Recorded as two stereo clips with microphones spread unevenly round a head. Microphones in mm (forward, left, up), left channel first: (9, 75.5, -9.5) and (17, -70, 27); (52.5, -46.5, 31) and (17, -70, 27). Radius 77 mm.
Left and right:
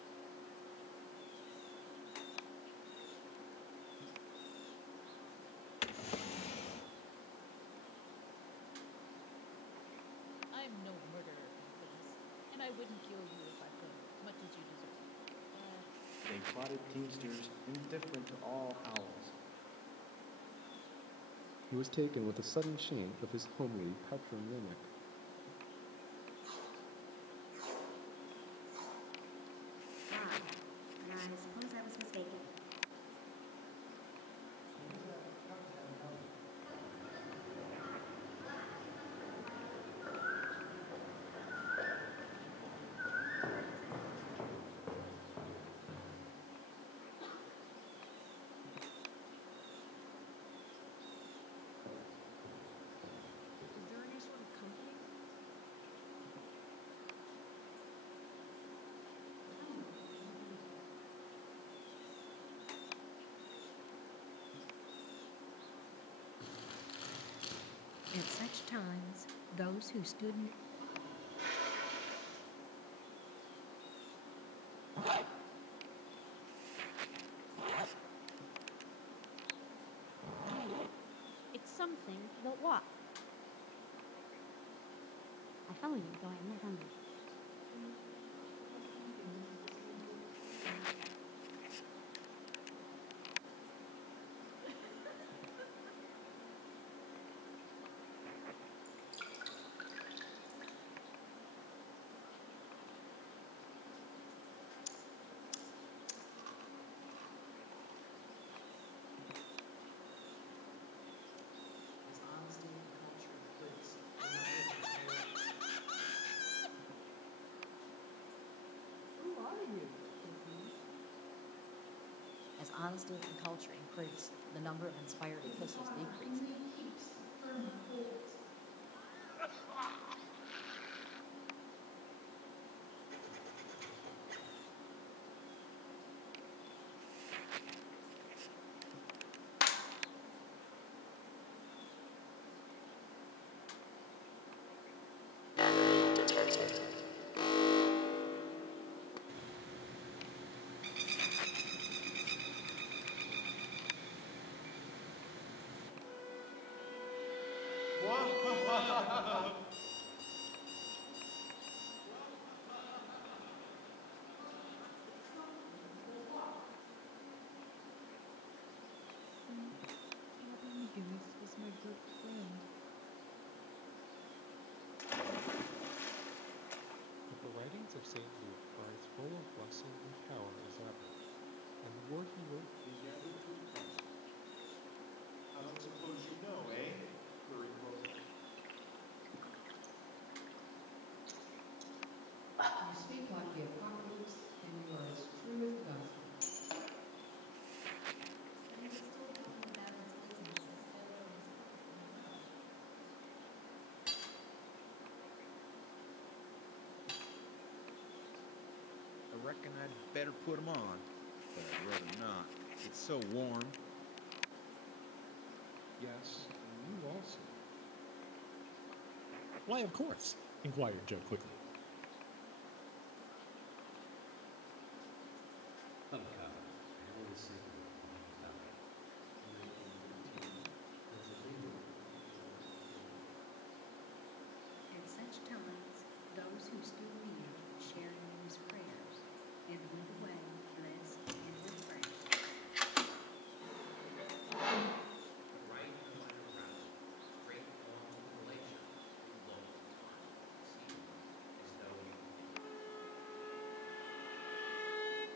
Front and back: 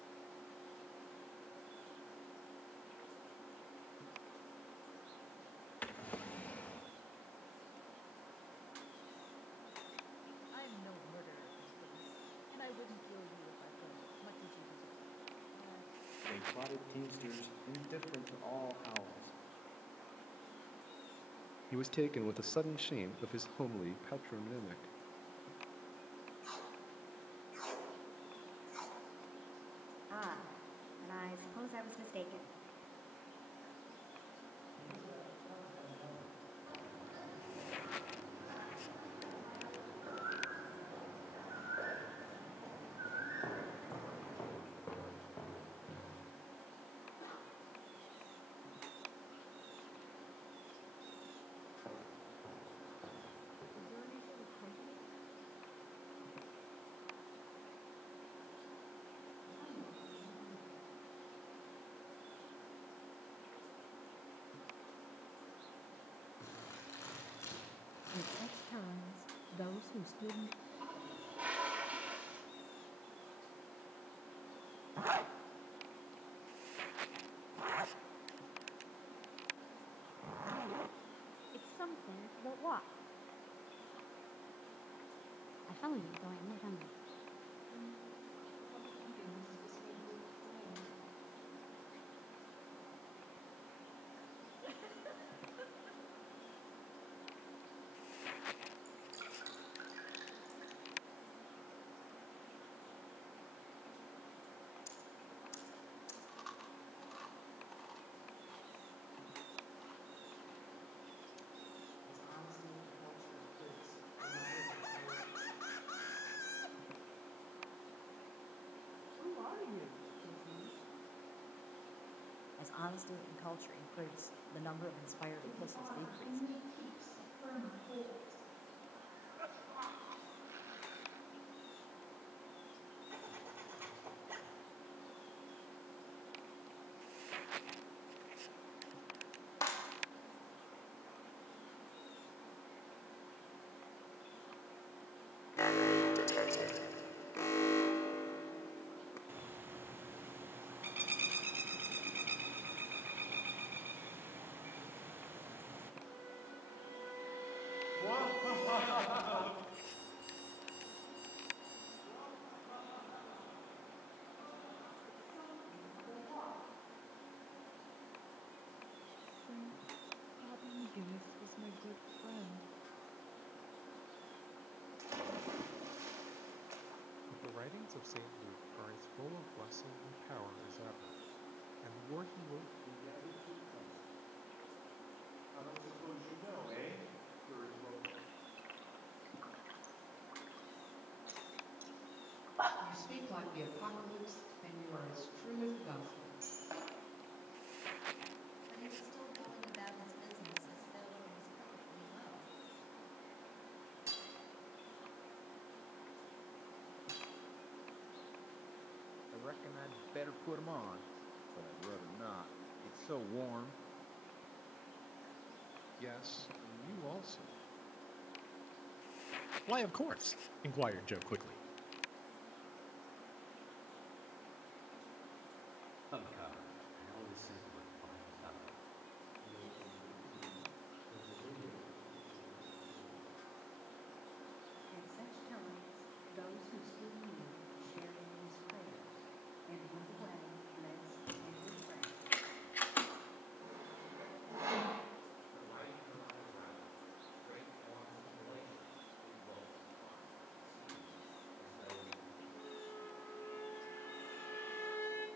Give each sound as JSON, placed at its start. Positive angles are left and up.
{"t": 5.8, "sound": "a drawer", "azimuth_deg": 50, "distance_m": 0.8}
{"t": 10.5, "sound": "a woman speaking", "azimuth_deg": 40, "distance_m": 1.0}
{"t": 16.2, "sound": "a man speaking", "azimuth_deg": -5, "distance_m": 2.5}
{"t": 21.7, "sound": "a man speaking", "azimuth_deg": -35, "distance_m": 0.9}
{"t": 26.4, "sound": "tape being pulled", "azimuth_deg": -35, "distance_m": 6.5}
{"t": 30.1, "sound": "a woman speaking", "azimuth_deg": -95, "distance_m": 3.0}
{"t": 34.7, "sound": "a man speaking", "azimuth_deg": 180, "distance_m": 9.0}
{"t": 36.7, "sound": "a bird", "azimuth_deg": 180, "distance_m": 9.0}
{"t": 43.4, "sound": "footsteps", "azimuth_deg": 10, "distance_m": 6.0}
{"t": 47.0, "sound": "a sneeze", "azimuth_deg": 35, "distance_m": 5.5}
{"t": 51.9, "sound": "footsteps", "azimuth_deg": -60, "distance_m": 6.0}
{"t": 53.8, "sound": "a woman speaking", "azimuth_deg": 105, "distance_m": 1.9}
{"t": 59.5, "sound": "a woman speaking", "azimuth_deg": 110, "distance_m": 9.5}
{"t": 66.4, "sound": "crumpling", "azimuth_deg": 35, "distance_m": 7.0}
{"t": 68.1, "sound": "a woman speaking", "azimuth_deg": 65, "distance_m": 0.6}
{"t": 70.6, "sound": "a toilet flushing", "azimuth_deg": -85, "distance_m": 4.5}
{"t": 75.0, "sound": "a zipper", "azimuth_deg": -125, "distance_m": 1.0}
{"t": 81.5, "sound": "a woman speaking", "azimuth_deg": 50, "distance_m": 0.6}
{"t": 85.7, "sound": "a woman speaking", "azimuth_deg": -15, "distance_m": 0.8}
{"t": 87.7, "sound": "a woman speaking", "azimuth_deg": -50, "distance_m": 6.0}
{"t": 94.6, "sound": "a giggle", "azimuth_deg": -100, "distance_m": 3.0}
{"t": 98.8, "sound": "dripping", "azimuth_deg": -170, "distance_m": 4.0}
{"t": 104.9, "sound": "ticking", "azimuth_deg": 45, "distance_m": 2.0}
{"t": 106.3, "sound": "chewing", "azimuth_deg": -50, "distance_m": 2.5}
{"t": 112.1, "sound": "a woman speaking", "azimuth_deg": 65, "distance_m": 4.0}
{"t": 114.2, "sound": "laughter", "azimuth_deg": 40, "distance_m": 1.6}
{"t": 119.2, "sound": "a woman speaking", "azimuth_deg": -155, "distance_m": 2.0}
{"t": 122.6, "sound": "a woman speaking", "azimuth_deg": 0, "distance_m": 1.6}
{"t": 125.4, "sound": "a woman speaking", "azimuth_deg": 110, "distance_m": 9.0}
{"t": 128.9, "sound": "a cough", "azimuth_deg": 180, "distance_m": 1.0}
{"t": 133.1, "sound": "a zipper", "azimuth_deg": -110, "distance_m": 4.5}
{"t": 139.6, "sound": "a clap", "azimuth_deg": 70, "distance_m": 2.0}
{"t": 145.6, "sound": "an alarm", "azimuth_deg": 40, "distance_m": 1.7}
{"t": 149.3, "sound": "a bird", "azimuth_deg": -115, "distance_m": 1.5}
{"t": 156.0, "sound": "a squeak", "azimuth_deg": -170, "distance_m": 5.5}
{"t": 158.0, "sound": "laughter", "azimuth_deg": 5, "distance_m": 3.5}
{"t": 159.6, "sound": "an alarm clock", "azimuth_deg": 105, "distance_m": 9.0}
{"t": 162.0, "sound": "laughter", "azimuth_deg": 65, "distance_m": 5.5}
{"t": 165.1, "sound": "a woman speaking", "azimuth_deg": 90, "distance_m": 6.0}
{"t": 169.5, "sound": "a woman speaking", "azimuth_deg": -105, "distance_m": 1.1}
{"t": 175.0, "sound": "a splash", "azimuth_deg": 175, "distance_m": 1.8}
{"t": 177.3, "sound": "a man speaking", "azimuth_deg": -135, "distance_m": 0.7}
{"t": 182.8, "sound": "a man speaking", "azimuth_deg": 170, "distance_m": 4.5}
{"t": 185.5, "sound": "a man speaking", "azimuth_deg": 150, "distance_m": 4.5}
{"t": 188.0, "sound": "a gasp", "azimuth_deg": -110, "distance_m": 4.0}
{"t": 192.8, "sound": "a woman speaking", "azimuth_deg": -35, "distance_m": 7.0}
{"t": 196.4, "sound": "breaking glass", "azimuth_deg": 155, "distance_m": 5.0}
{"t": 198.7, "sound": "a woman speaking", "azimuth_deg": -40, "distance_m": 10.0}
{"t": 204.1, "sound": "hammering", "azimuth_deg": -165, "distance_m": 5.0}
{"t": 209.3, "sound": "a man speaking", "azimuth_deg": 135, "distance_m": 0.6}
{"t": 216.0, "sound": "a man speaking", "azimuth_deg": -40, "distance_m": 1.6}
{"t": 219.7, "sound": "a man speaking", "azimuth_deg": -35, "distance_m": 0.7}
{"t": 226.1, "sound": "a man speaking", "azimuth_deg": -120, "distance_m": 3.0}
{"t": 229.4, "sound": "a man speaking", "azimuth_deg": 110, "distance_m": 6.0}
{"t": 234.9, "sound": "a woman speaking", "azimuth_deg": 120, "distance_m": 3.0}
{"t": 241.3, "sound": "keys jangling", "azimuth_deg": -5, "distance_m": 1.9}
{"t": 243.6, "sound": "sawing", "azimuth_deg": 180, "distance_m": 5.5}
{"t": 245.5, "sound": "a man speaking", "azimuth_deg": 75, "distance_m": 7.5}
{"t": 252.5, "sound": "a squeak", "azimuth_deg": 10, "distance_m": 3.5}